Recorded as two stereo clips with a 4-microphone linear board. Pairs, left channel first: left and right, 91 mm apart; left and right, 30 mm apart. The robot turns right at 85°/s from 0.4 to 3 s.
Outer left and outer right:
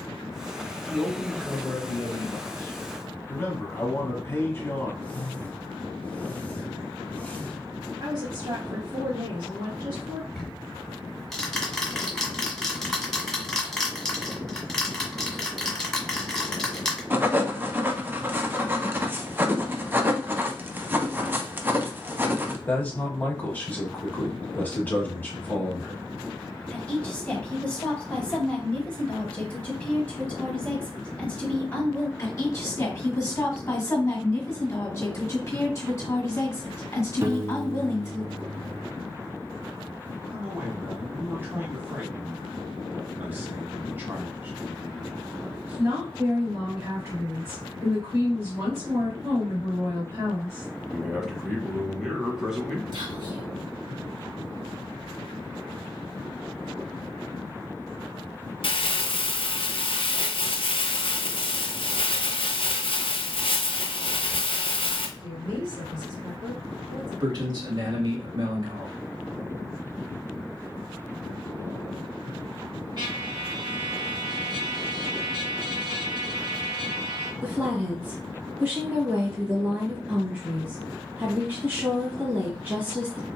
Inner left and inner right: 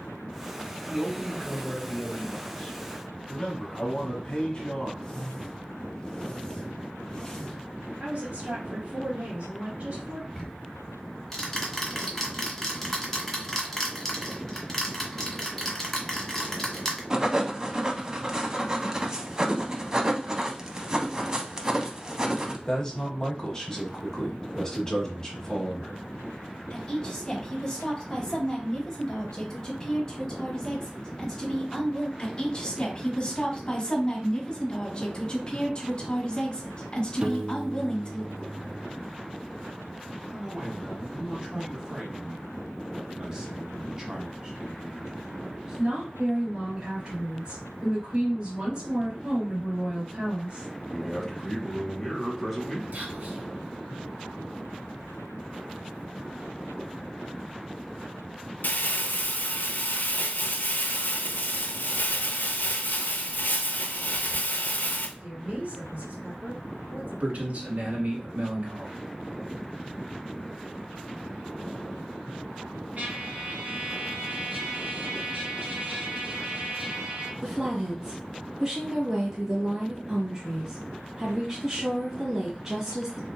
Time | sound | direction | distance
0.9 | a man speaking | 10° right (ahead or behind) | 1.3 m
3.3 | a man speaking | 25° left (ahead or behind) | 1.5 m
5.0 | a whoosh | 15° left (ahead or behind) | 1.1 m
8.0 | a woman speaking | 50° right (ahead or behind) | 1.7 m
10.3 | ticking | 5° left (ahead or behind) | 1.6 m
17.1 | writing | 25° right (ahead or behind) | 0.6 m
22.7 | a man speaking | 20° left (ahead or behind) | 1.0 m
26.7 | a woman speaking | 15° left (ahead or behind) | 1.0 m
32.2 | a woman speaking | 25° left (ahead or behind) | 1.6 m
37.2 | a piano | 30° right (ahead or behind) | 0.6 m
40.3 | a man speaking | 20° right (ahead or behind) | 1.3 m
45.8 | a woman speaking | 30° right (ahead or behind) | 1.5 m
50.9 | a man speaking | 5° right (ahead or behind) | 1.2 m
52.9 | whispering | 60° right (ahead or behind) | 2.0 m
58.6 | crumpling | 70° left (ahead or behind) | 0.7 m
65.2 | a woman speaking | 60° right (ahead or behind) | 1.9 m
67.2 | a man speaking | 55° right (ahead or behind) | 1.7 m
73.0 | a trumpet | 50° right (ahead or behind) | 1.2 m
77.4 | a woman speaking | 20° right (ahead or behind) | 1.0 m